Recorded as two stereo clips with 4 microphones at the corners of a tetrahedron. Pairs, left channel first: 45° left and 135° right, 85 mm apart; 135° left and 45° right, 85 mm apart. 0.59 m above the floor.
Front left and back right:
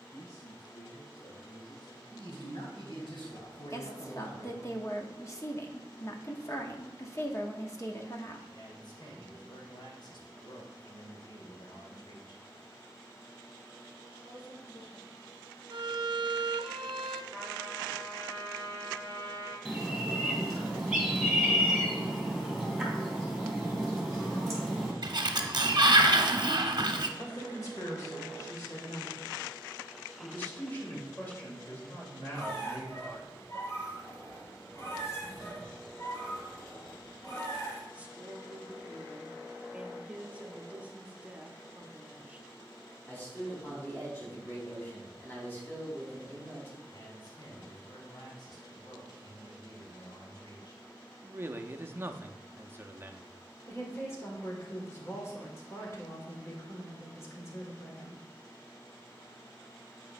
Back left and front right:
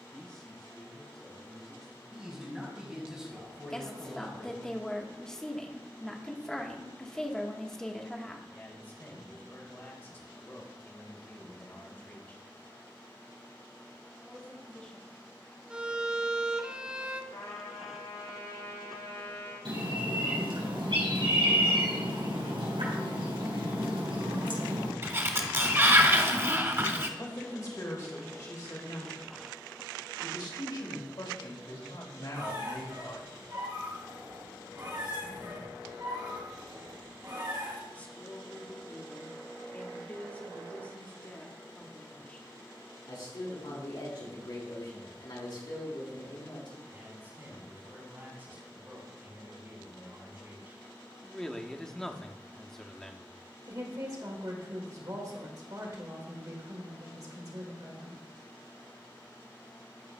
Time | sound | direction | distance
0.1 | a man speaking | 85° left | 0.8 m
2.1 | a man speaking | 35° left | 4 m
3.7 | a woman speaking | 60° left | 1.0 m
8.5 | a man speaking | 70° left | 2 m
14.2 | a woman speaking | 60° left | 2.5 m
15.7 | a violin | 120° right | 0.7 m
17.3 | a trumpet | 115° left | 4 m
19.6 | a bird | 45° right | 3.5 m
25.0 | a sliding door | 105° right | 0.8 m
27.2 | a woman speaking | 95° left | 2.5 m
30.2 | a man speaking | 110° left | 2 m
32.3 | a squeak | 10° right | 3 m
37.9 | a woman speaking | 175° left | 1.1 m
43.1 | a man speaking | 110° left | 4 m
46.9 | a man speaking | 15° left | 4.5 m
51.2 | a man speaking | 150° right | 0.6 m
53.7 | a woman speaking | 5° right | 1.9 m